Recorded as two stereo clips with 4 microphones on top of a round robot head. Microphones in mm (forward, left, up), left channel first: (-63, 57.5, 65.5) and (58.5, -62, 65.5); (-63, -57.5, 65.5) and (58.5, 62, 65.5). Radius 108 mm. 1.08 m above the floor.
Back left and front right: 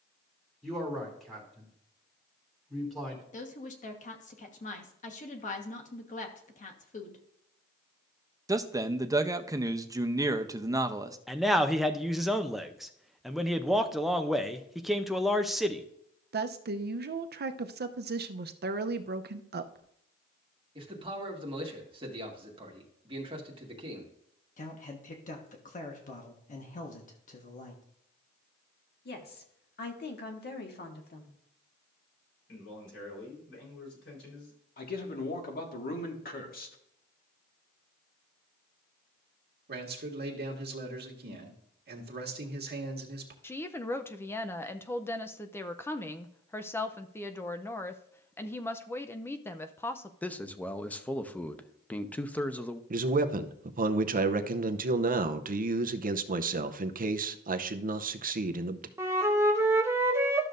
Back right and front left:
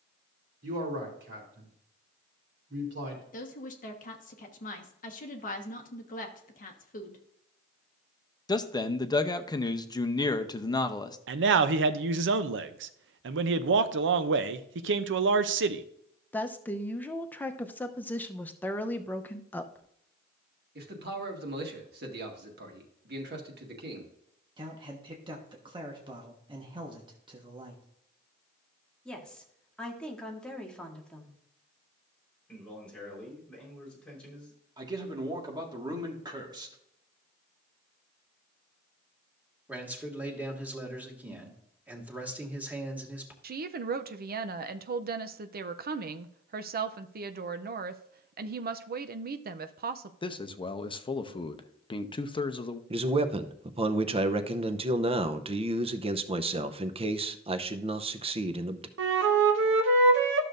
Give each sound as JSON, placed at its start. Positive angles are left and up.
{"t": 0.6, "sound": "a man speaking", "azimuth_deg": 45, "distance_m": 3.0}
{"t": 3.3, "sound": "a woman speaking", "azimuth_deg": 180, "distance_m": 1.3}
{"t": 8.5, "sound": "a man speaking", "azimuth_deg": -95, "distance_m": 0.7}
{"t": 11.3, "sound": "a man speaking", "azimuth_deg": 45, "distance_m": 0.6}
{"t": 16.3, "sound": "a woman speaking", "azimuth_deg": -55, "distance_m": 0.7}
{"t": 20.8, "sound": "a man speaking", "azimuth_deg": 15, "distance_m": 1.7}
{"t": 24.6, "sound": "a man speaking", "azimuth_deg": 105, "distance_m": 1.2}
{"t": 29.1, "sound": "a woman speaking", "azimuth_deg": 140, "distance_m": 1.6}
{"t": 32.5, "sound": "a man speaking", "azimuth_deg": 140, "distance_m": 4.0}
{"t": 34.8, "sound": "a man speaking", "azimuth_deg": 110, "distance_m": 1.7}
{"t": 39.7, "sound": "a man speaking", "azimuth_deg": -35, "distance_m": 1.7}
{"t": 43.4, "sound": "a woman speaking", "azimuth_deg": 60, "distance_m": 0.6}
{"t": 50.2, "sound": "a man speaking", "azimuth_deg": -150, "distance_m": 0.7}
{"t": 52.9, "sound": "a man speaking", "azimuth_deg": -10, "distance_m": 0.7}
{"t": 59.0, "sound": "a flute", "azimuth_deg": 30, "distance_m": 0.7}